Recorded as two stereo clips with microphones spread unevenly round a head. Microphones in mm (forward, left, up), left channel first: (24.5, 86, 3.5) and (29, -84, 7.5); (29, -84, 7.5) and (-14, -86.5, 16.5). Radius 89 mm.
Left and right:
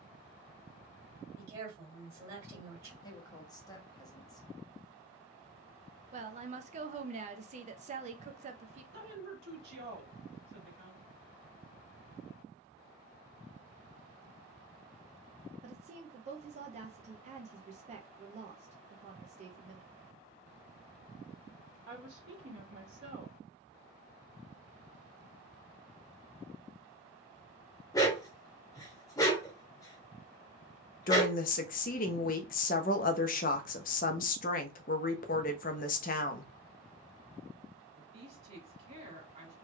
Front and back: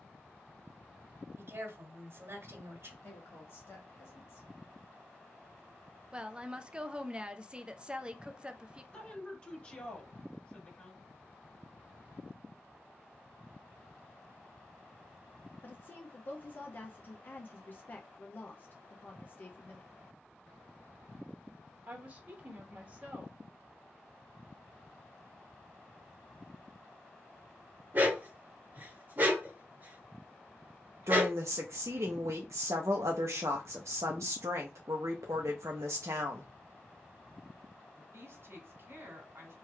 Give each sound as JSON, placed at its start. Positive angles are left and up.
{"t": 1.4, "sound": "a woman speaking", "azimuth_deg": -145, "distance_m": 1.8}
{"t": 3.0, "sound": "a woman speaking", "azimuth_deg": 25, "distance_m": 1.1}
{"t": 6.1, "sound": "a woman speaking", "azimuth_deg": -105, "distance_m": 0.5}
{"t": 8.9, "sound": "a woman speaking", "azimuth_deg": -60, "distance_m": 1.9}
{"t": 15.6, "sound": "a woman speaking", "azimuth_deg": -35, "distance_m": 0.6}
{"t": 21.9, "sound": "a woman speaking", "azimuth_deg": -125, "distance_m": 1.3}
{"t": 27.9, "sound": "a dog barking", "azimuth_deg": 160, "distance_m": 0.8}
{"t": 31.1, "sound": "a woman speaking", "azimuth_deg": 135, "distance_m": 0.6}
{"t": 38.0, "sound": "a woman speaking", "azimuth_deg": -150, "distance_m": 1.9}